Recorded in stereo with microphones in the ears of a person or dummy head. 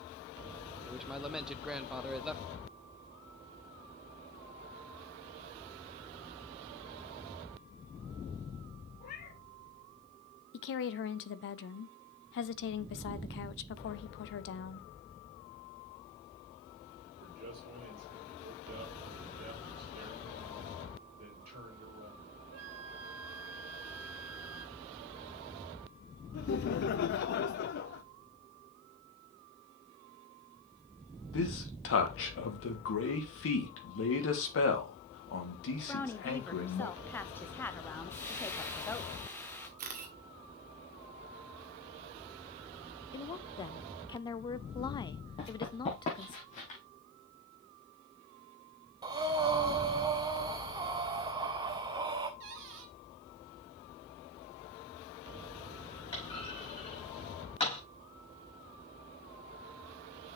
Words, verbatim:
which my lamented grandfather had left. He carried her into the bedroom, hesitating beside the couch before he put her down. For just one instant, he looked up, looked down, stared, then turned to run. This touch of the gray feet laid a spell on Deci's hankering. Brownie himself passed his hat around to take up the boat. In what then can their word lie, if it is not to this?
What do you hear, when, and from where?
0.9 s a man speaking: 5° right (ahead or behind), 0.6 m
9.0 s a cat meowing: 50° left (ahead or behind), 1.5 m
10.5 s a woman speaking: 65° left (ahead or behind), 0.7 m
17.2 s a man speaking: 50° right (ahead or behind), 3.5 m
22.5 s a flute: 80° right, 0.7 m
26.3 s laughter: 60° left (ahead or behind), 0.6 m
31.3 s a man speaking: 80° left, 2.5 m
35.9 s a woman speaking: 10° left (ahead or behind), 0.7 m
38.1 s frying: 10° left (ahead or behind), 1.4 m
39.8 s a camera shutter: 50° right (ahead or behind), 1.4 m
43.1 s a woman speaking: 25° left (ahead or behind), 0.6 m
45.4 s running footsteps: 30° left (ahead or behind), 3.5 m; by 46.8 s 40° left (ahead or behind), 4.5 m
49.0 s breathing: 25° right (ahead or behind), 1.1 m
52.4 s a cupboard door: 65° right (ahead or behind), 1.4 m
56.1 s a clunk: 35° left (ahead or behind), 5 m